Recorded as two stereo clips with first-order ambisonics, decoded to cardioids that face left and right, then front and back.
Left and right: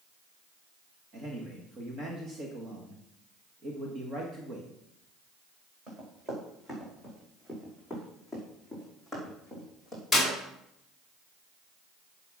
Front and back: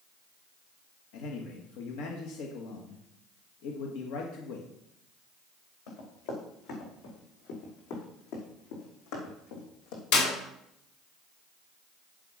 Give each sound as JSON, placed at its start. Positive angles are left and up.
{"t": 1.1, "sound": "a man speaking", "azimuth_deg": -20, "distance_m": 1.6}
{"t": 5.9, "sound": "running footsteps", "azimuth_deg": -15, "distance_m": 7.0}
{"t": 10.1, "sound": "a clap", "azimuth_deg": 5, "distance_m": 5.0}